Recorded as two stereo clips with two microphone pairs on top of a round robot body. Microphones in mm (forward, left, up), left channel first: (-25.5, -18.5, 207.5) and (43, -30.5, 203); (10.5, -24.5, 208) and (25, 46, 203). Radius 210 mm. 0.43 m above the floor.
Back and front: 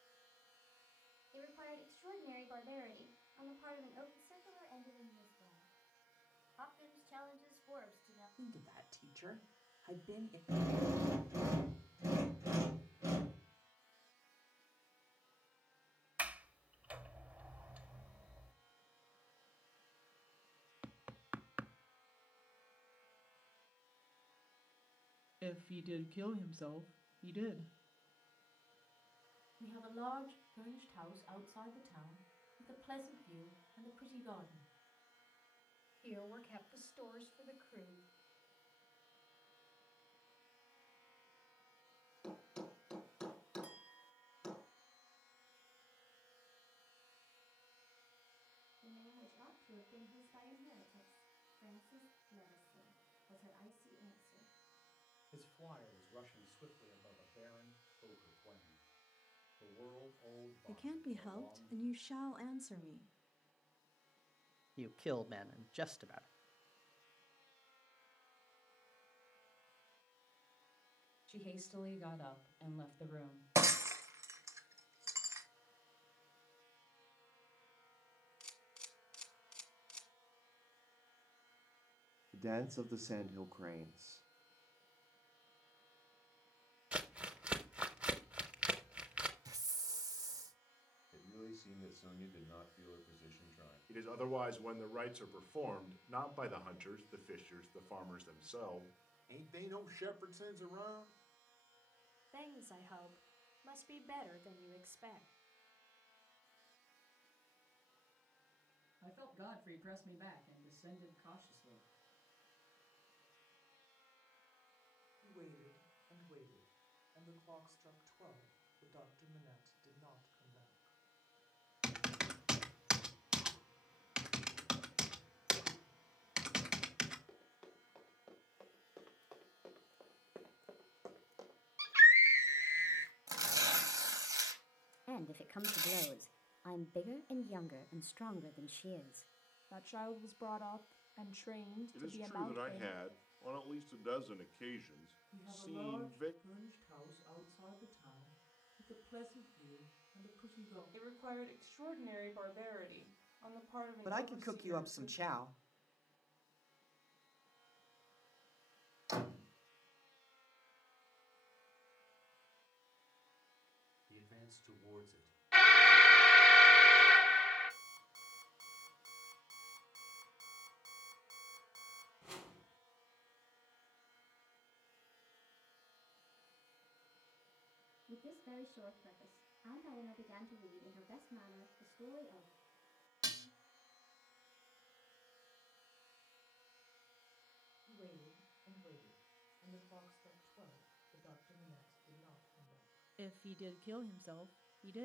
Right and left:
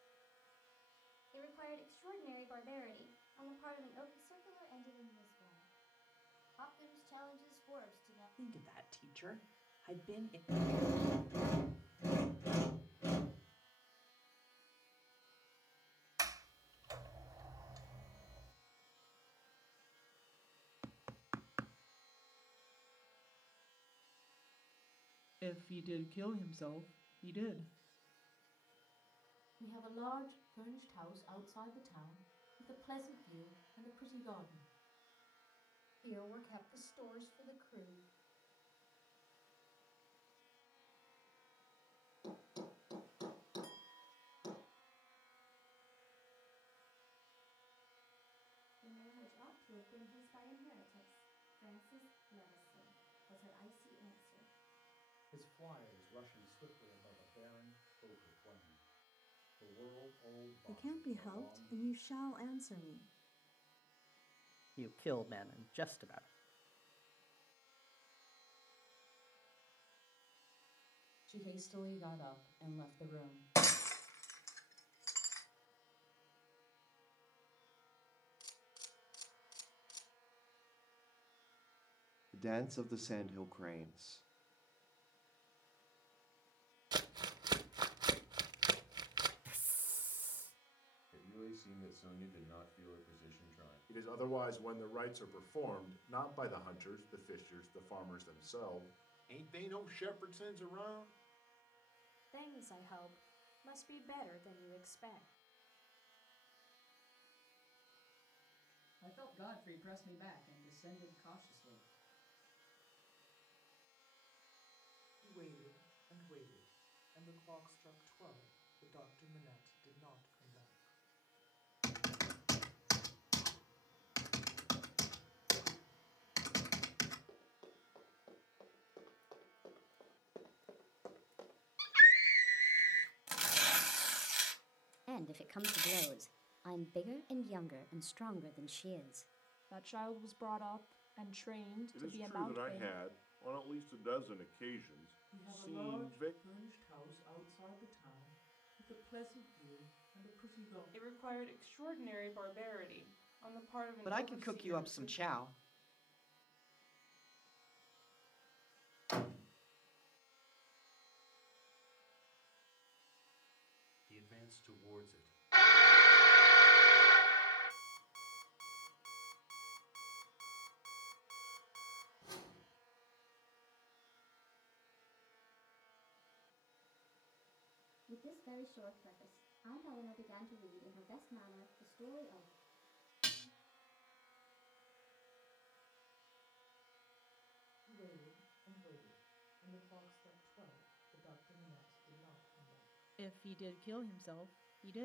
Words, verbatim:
It required extraordinary barbarity on the part of an oak. The circular ended in this way. Hopkins challenges Forbes to not think of that, teacher. I've been in If he did kill himself, he did. We have a large, furnished house outside the town, with a pleasant view and a pretty garden. Here were kept the stores for the crew. The name which ought to have been his by inheritance, Francis Levison, was her icy answer. His flier was rushing swiftly above a barren, ochre plain. The world-old it can't be helped, and you shall answer me. You killed men and jest about it. She hastily got up and left the room. The Dance of the Sandhill Cranes. Seemed that Sonia did not feel her position trying. It is otherwise when the rites are performed, not by the hunters, the fishers, the farmers themselves. Ain't they no Shepherdsons around? Things, I hope, must be better than you expect. I felt Godfrey press me back and descended cautiously. He waited and waited, and the clock struck twelve, but Doctor Manette did not come back. And if it comes to blows, I'm bigger and younger and stronger than she is. That child was brought up and trained it to be a mountain. It is true that I had, on at least a dozen occasions, seen Vic. Furnished house outside the town, with a pleasant view and a pretty garden. It required extraordinary barbarity on the part of an. But I can cook you up some chow. He advanced towards it. With this very short preface, Aunt Eleanor began to read in her best manner the story of He waited and waited, and the clock struck twelve, but Doctor Manette did not come back. If he did kill himself, he did.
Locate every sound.
1.3 s a woman speaking: 50° right, 4 m
4.2 s a woman speaking: 75° right, 3.5 m
8.4 s a woman speaking: 25° right, 2 m
10.5 s a drill: 50° right, 5.5 m
16.2 s a sliding door: 55° left, 0.8 m
20.8 s knocking: 45° left, 0.5 m
25.4 s a woman speaking: 45° right, 1.3 m
29.6 s a woman speaking: 75° right, 5 m
36.0 s a woman speaking: 115° right, 2.5 m
42.2 s a thud: 110° right, 4.5 m
43.6 s a clink: 75° right, 6 m
48.8 s a woman speaking: 55° right, 5 m
55.3 s a man speaking: 100° right, 3.5 m
60.7 s a woman speaking: 90° right, 1.2 m
64.8 s a man speaking: 70° right, 0.8 m
71.3 s a woman speaking: 115° right, 2.5 m
73.5 s breaking glass: 55° right, 1.2 m
78.4 s a camera shutter: 115° right, 1.4 m
82.3 s a man speaking: 15° right, 1.0 m
86.9 s crumpling: 65° left, 0.5 m
89.5 s a hiss: 15° left, 0.9 m
91.1 s a man speaking: 130° right, 1.6 m
93.9 s a man speaking: 80° right, 2 m
99.3 s a man speaking: 30° right, 2 m
102.3 s a woman speaking: 60° right, 2.0 m
109.0 s a man speaking: 55° right, 6.5 m
115.2 s a woman speaking: 35° right, 3.5 m
121.8 s typing on a keyboard: 85° right, 1.9 m
127.3 s running footsteps: 110° right, 5 m; by 131.6 s 35° right, 1.9 m
131.8 s a scream: 55° right, 2.5 m
133.3 s tearing paper: 5° right, 2.5 m
135.1 s a woman speaking: 150° left, 0.9 m
139.7 s a woman speaking: 175° left, 0.8 m
141.9 s a man speaking: 105° right, 1.4 m
145.3 s a woman speaking: 55° right, 7.5 m
150.9 s a woman speaking: 35° right, 3 m
154.1 s a man speaking: 25° right, 1.2 m
159.1 s a door slam: 35° right, 2.5 m
164.1 s a man speaking: 25° right, 2.5 m
165.5 s an alarm: 105° right, 1.8 m
167.7 s an alarm clock: 20° right, 3 m
172.2 s a whoosh: 90° right, 5 m
178.1 s a woman speaking: 55° right, 7.5 m
183.2 s dishes clattering: 25° right, 1.6 m
187.9 s a woman speaking: 100° right, 3 m
193.2 s a woman speaking: 40° right, 0.8 m